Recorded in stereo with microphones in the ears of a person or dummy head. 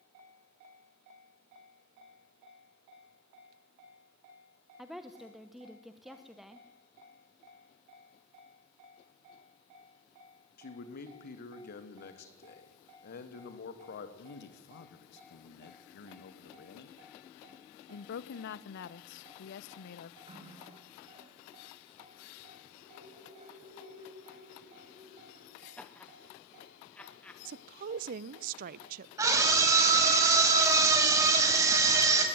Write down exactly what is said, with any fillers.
I registered their deed of gift yesterday. She would meet Peter again the next day, and in a more private... Andy Fogger exclaimed that peering over the railing. In broken mathematics, we estimate our... Supposing Striped Chipmunk...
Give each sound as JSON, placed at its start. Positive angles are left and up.
{"t": 4.8, "sound": "a woman speaking", "side_deg": -5, "distance_m": 0.8}
{"t": 10.6, "sound": "a man speaking", "side_deg": 50, "distance_m": 2.0}
{"t": 14.2, "sound": "a man speaking", "side_deg": 60, "distance_m": 1.5}
{"t": 17.9, "sound": "a woman speaking", "side_deg": 60, "distance_m": 0.7}
{"t": 20.3, "sound": "a running tap", "side_deg": -35, "distance_m": 5.5}
{"t": 25.6, "sound": "laughter", "side_deg": 0, "distance_m": 0.7}
{"t": 27.4, "sound": "a woman speaking", "side_deg": -45, "distance_m": 0.5}
{"t": 29.2, "sound": "a scream", "side_deg": -10, "distance_m": 6.5}